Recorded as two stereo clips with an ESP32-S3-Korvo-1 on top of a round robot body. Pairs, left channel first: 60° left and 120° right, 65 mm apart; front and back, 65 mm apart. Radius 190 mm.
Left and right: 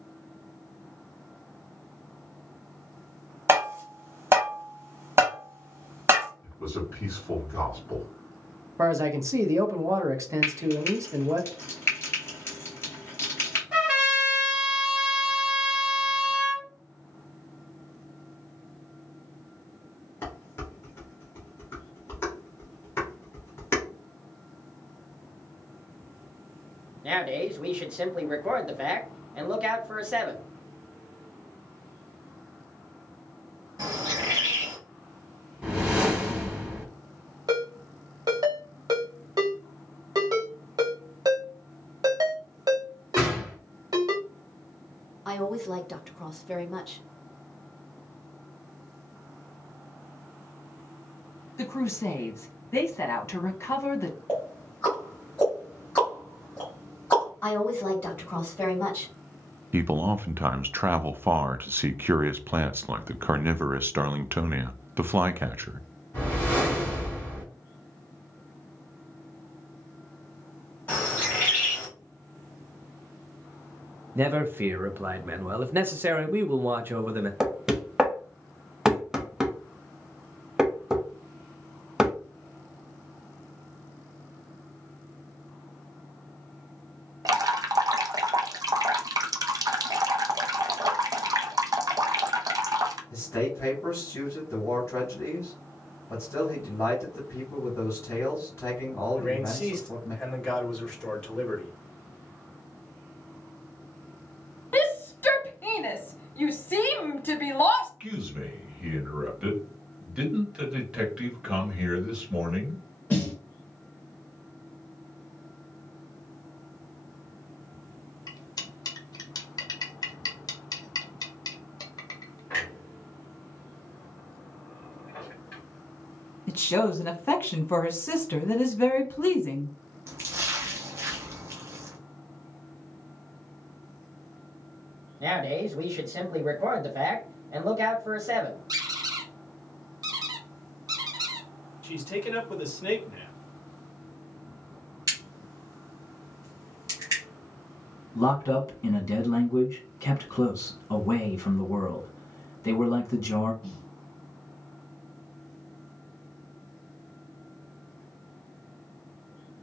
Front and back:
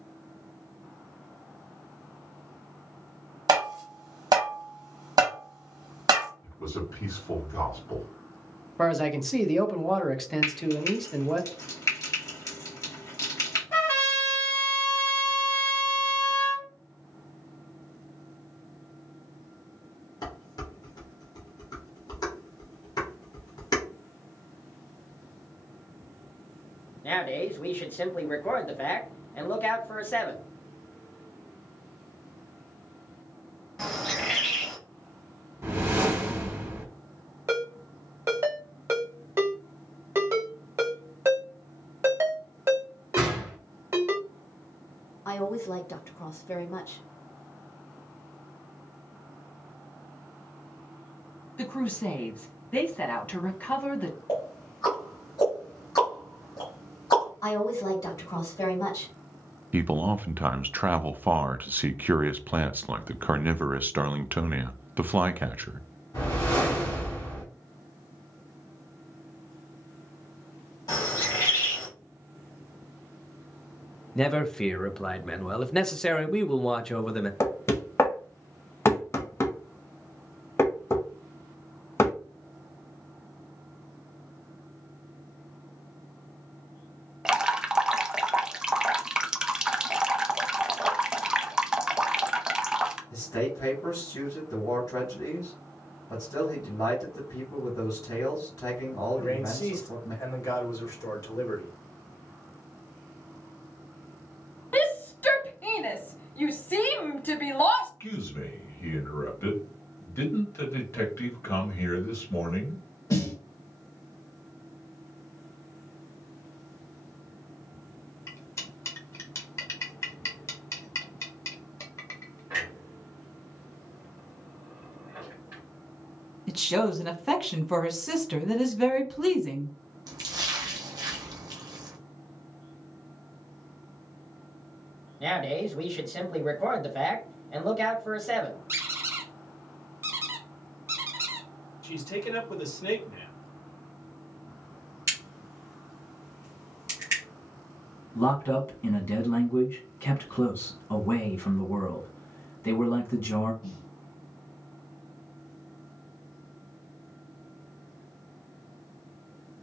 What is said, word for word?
It was a peaceful gospel. As far as I can see, the open water extends to an east and west. Nowadays, we should simply record the fact and look out for a seven. I always liked Doctor Cross very much. The Crusades. They set out to recover the... I always liked Doctor Cross very much. People oftentimes travel far to see curious plants like the carnivorous Darlingtonia, the flycatcher. Never fear, replied Manuel. If necessary, we will watch over them. The state papers suited the war tragedies, but still he delighted the people with those tales, tagging all the rain ceased, and the god was restored to liberty. You seem to be lost. Excuse me, he interrupted. Didn't the detective come here this morning? It shows an affection for her sister that is very pleasing. Nowadays, we should simply record the fact and look out for a seven. She's taken up with a snake now. Locked up in a dead language, kept close, away from the world. They were like the jar.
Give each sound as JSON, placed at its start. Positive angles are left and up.
{"t": 3.5, "sound": "tapping", "azimuth_deg": -170, "distance_m": 0.9}
{"t": 6.4, "sound": "a man speaking", "azimuth_deg": 10, "distance_m": 2.0}
{"t": 8.8, "sound": "a man speaking", "azimuth_deg": -85, "distance_m": 0.8}
{"t": 10.4, "sound": "frying", "azimuth_deg": 15, "distance_m": 2.5}
{"t": 13.7, "sound": "a trumpet", "azimuth_deg": -45, "distance_m": 1.7}
{"t": 20.2, "sound": "dishes clattering", "azimuth_deg": 10, "distance_m": 1.2}
{"t": 27.0, "sound": "a man speaking", "azimuth_deg": -50, "distance_m": 1.1}
{"t": 33.8, "sound": "a bird", "azimuth_deg": -85, "distance_m": 1.1}
{"t": 35.6, "sound": "a whoosh", "azimuth_deg": 170, "distance_m": 1.4}
{"t": 37.5, "sound": "a ringtone", "azimuth_deg": -130, "distance_m": 1.2}
{"t": 43.2, "sound": "a gunshot", "azimuth_deg": 160, "distance_m": 0.6}
{"t": 45.2, "sound": "a woman speaking", "azimuth_deg": -25, "distance_m": 1.1}
{"t": 51.6, "sound": "a woman speaking", "azimuth_deg": 50, "distance_m": 1.2}
{"t": 54.3, "sound": "ticking", "azimuth_deg": -10, "distance_m": 0.7}
{"t": 57.4, "sound": "a woman speaking", "azimuth_deg": 0, "distance_m": 2.0}
{"t": 59.7, "sound": "a man speaking", "azimuth_deg": -145, "distance_m": 0.5}
{"t": 66.1, "sound": "a whoosh", "azimuth_deg": 0, "distance_m": 1.7}
{"t": 70.9, "sound": "a bird", "azimuth_deg": -5, "distance_m": 1.9}
{"t": 74.2, "sound": "a man speaking", "azimuth_deg": -80, "distance_m": 0.6}
{"t": 77.4, "sound": "knocking", "azimuth_deg": -40, "distance_m": 0.8}
{"t": 87.2, "sound": "dripping", "azimuth_deg": -105, "distance_m": 0.5}
{"t": 93.1, "sound": "a man speaking", "azimuth_deg": 15, "distance_m": 2.0}
{"t": 99.2, "sound": "a man speaking", "azimuth_deg": -15, "distance_m": 2.0}
{"t": 104.7, "sound": "a shout", "azimuth_deg": 35, "distance_m": 0.9}
{"t": 108.0, "sound": "a man speaking", "azimuth_deg": -45, "distance_m": 1.6}
{"t": 113.1, "sound": "a snare drum", "azimuth_deg": 5, "distance_m": 1.7}
{"t": 118.3, "sound": "cutlery clinking", "azimuth_deg": 45, "distance_m": 0.7}
{"t": 122.5, "sound": "a clunk", "azimuth_deg": 125, "distance_m": 0.7}
{"t": 126.5, "sound": "a woman speaking", "azimuth_deg": 95, "distance_m": 1.1}
{"t": 130.1, "sound": "a splash", "azimuth_deg": -165, "distance_m": 0.5}
{"t": 135.2, "sound": "a man speaking", "azimuth_deg": -90, "distance_m": 1.2}
{"t": 138.7, "sound": "a squeak", "azimuth_deg": -130, "distance_m": 0.7}
{"t": 141.8, "sound": "a man speaking", "azimuth_deg": 5, "distance_m": 1.5}
{"t": 145.1, "sound": "a crack", "azimuth_deg": -140, "distance_m": 0.7}
{"t": 148.2, "sound": "a man speaking", "azimuth_deg": 35, "distance_m": 1.4}
{"t": 153.6, "sound": "a snare drum", "azimuth_deg": -15, "distance_m": 0.8}